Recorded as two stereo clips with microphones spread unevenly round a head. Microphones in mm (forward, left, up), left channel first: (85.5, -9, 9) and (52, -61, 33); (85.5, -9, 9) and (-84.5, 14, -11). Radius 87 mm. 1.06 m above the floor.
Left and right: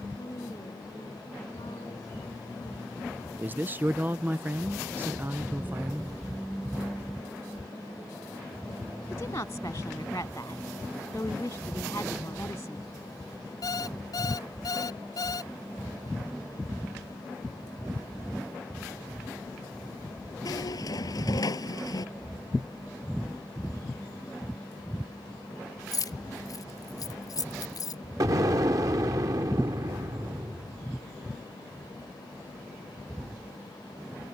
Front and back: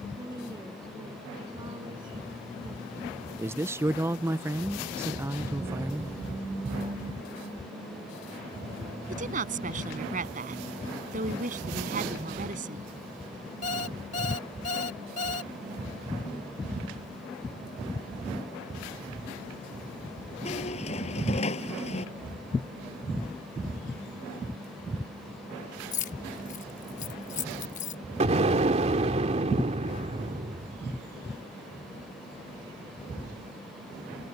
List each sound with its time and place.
0.2 s a woman speaking: 100° left; by 3.3 s 115° left
3.4 s a man speaking: 170° left
9.1 s a woman speaking: 125° left
13.6 s an alarm clock: 40° left
20.4 s a squeak: 45° left
25.9 s keys jangling: 35° left
28.2 s an explosion: 130° right